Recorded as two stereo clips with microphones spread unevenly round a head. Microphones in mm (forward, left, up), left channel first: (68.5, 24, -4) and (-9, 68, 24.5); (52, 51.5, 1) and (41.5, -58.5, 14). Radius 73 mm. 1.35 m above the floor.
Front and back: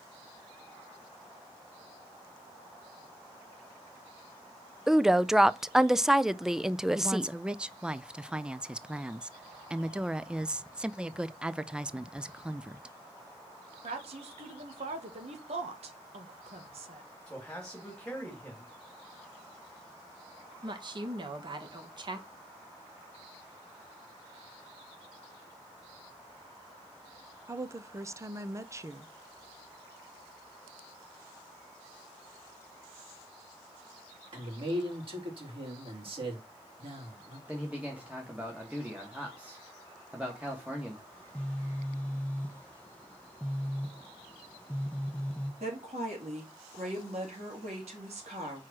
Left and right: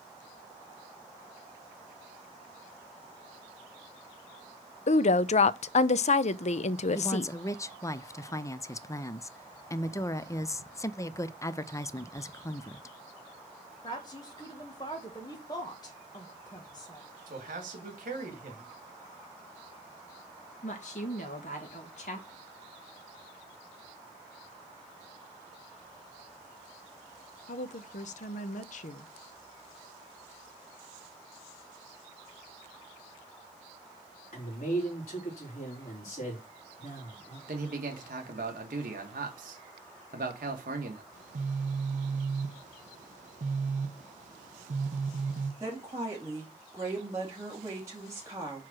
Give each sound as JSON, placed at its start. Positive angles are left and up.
{"t": 4.9, "sound": "a woman speaking", "azimuth_deg": 65, "distance_m": 0.5}
{"t": 7.0, "sound": "a woman speaking", "azimuth_deg": 50, "distance_m": 0.5}
{"t": 13.8, "sound": "a woman speaking", "azimuth_deg": 145, "distance_m": 1.5}
{"t": 17.3, "sound": "a man speaking", "azimuth_deg": -115, "distance_m": 2.5}
{"t": 20.6, "sound": "a woman speaking", "azimuth_deg": 110, "distance_m": 1.7}
{"t": 27.5, "sound": "a woman speaking", "azimuth_deg": 90, "distance_m": 0.7}
{"t": 34.3, "sound": "a man speaking", "azimuth_deg": 130, "distance_m": 3.0}
{"t": 37.5, "sound": "a man speaking", "azimuth_deg": -125, "distance_m": 1.6}
{"t": 41.1, "sound": "a phone buzzing", "azimuth_deg": -100, "distance_m": 1.0}
{"t": 45.6, "sound": "a woman speaking", "azimuth_deg": -165, "distance_m": 2.5}